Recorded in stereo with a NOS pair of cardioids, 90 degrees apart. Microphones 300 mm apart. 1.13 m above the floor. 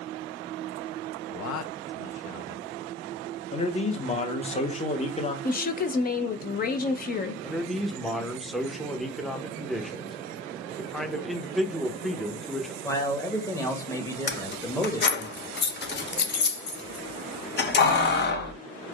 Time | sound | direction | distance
1.3 | a man speaking | 60° left | 0.6 m
3.5 | a man speaking | 20° left | 0.8 m
5.5 | a woman speaking | 30° left | 0.5 m
7.4 | a man speaking | straight ahead | 0.6 m
12.8 | a man speaking | 10° left | 0.9 m
14.3 | keys jangling | 35° left | 0.7 m